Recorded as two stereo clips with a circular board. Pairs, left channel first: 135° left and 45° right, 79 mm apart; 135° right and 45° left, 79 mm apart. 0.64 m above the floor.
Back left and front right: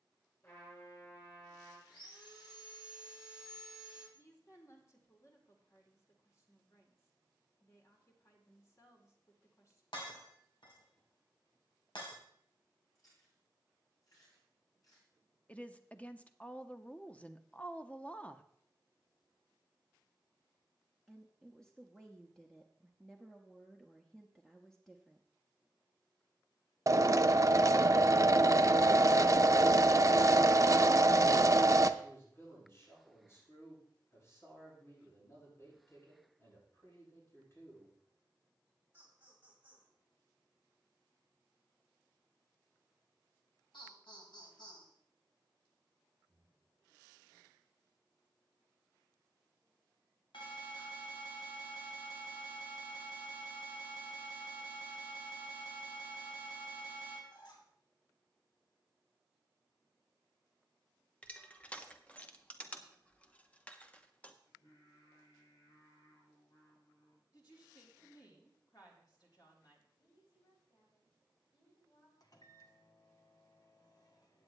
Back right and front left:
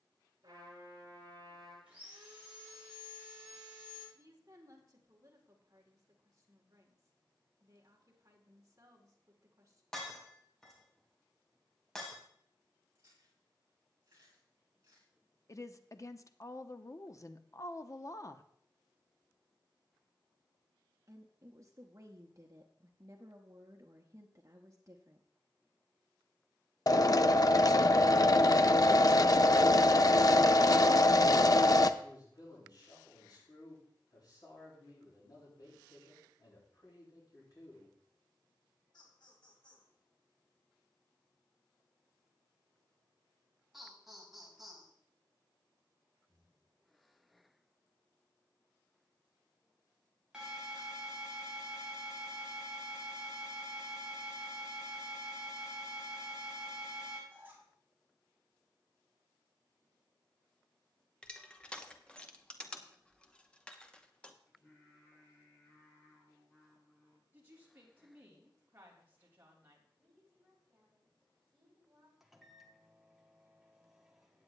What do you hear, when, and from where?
0.4 s a trumpet: 90° left, 6.5 m
1.9 s sawing: 120° left, 6.5 m
4.2 s a woman speaking: 90° left, 2 m
9.9 s breaking glass: 145° left, 3 m
12.9 s chewing: 95° left, 6 m
15.5 s a woman speaking: 160° right, 0.7 m
21.1 s a woman speaking: 55° left, 0.9 m
26.9 s a drill: 95° right, 0.5 m
32.0 s a man speaking: 170° right, 8 m
38.9 s laughter: 110° right, 5 m
43.7 s laughter: 135° left, 4 m
46.3 s breathing: 105° right, 5 m
50.3 s an alarm: 125° left, 3 m
57.3 s a squeak: 110° left, 2.5 m
61.2 s crushing: 175° left, 0.9 m
64.5 s singing: 160° left, 4.5 m
67.3 s a woman speaking: 110° left, 3.5 m
69.9 s a woman speaking: 130° left, 7.5 m
72.2 s a microwave: 130° left, 1.2 m